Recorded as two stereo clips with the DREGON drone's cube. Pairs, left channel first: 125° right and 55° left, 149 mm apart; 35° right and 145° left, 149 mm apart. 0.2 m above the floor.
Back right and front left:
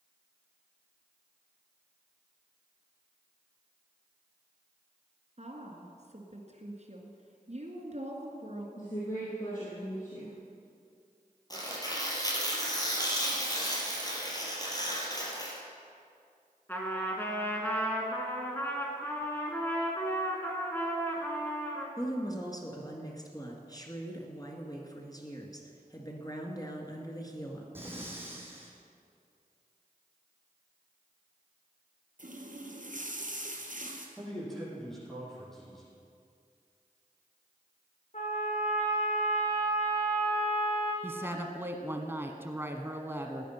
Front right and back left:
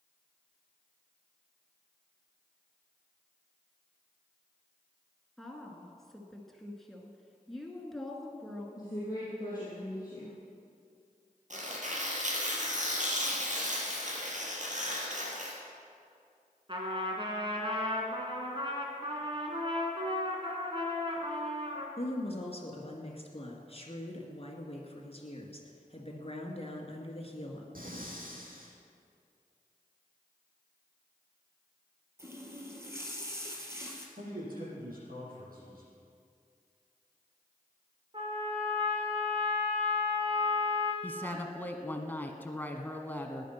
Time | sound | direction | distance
5.4 | a woman speaking | 55° left | 2 m
8.8 | a woman speaking | 100° right | 5.5 m
11.5 | tearing paper | 175° left | 3.5 m
16.7 | a trumpet | 165° left | 2 m
22.0 | a woman speaking | 65° right | 2.5 m
27.8 | breathing | 130° left | 3 m
32.2 | a running tap | 75° left | 2 m
34.2 | a man speaking | 150° left | 6.5 m
38.1 | a trumpet | 165° right | 3 m
41.0 | a woman speaking | 15° left | 1.1 m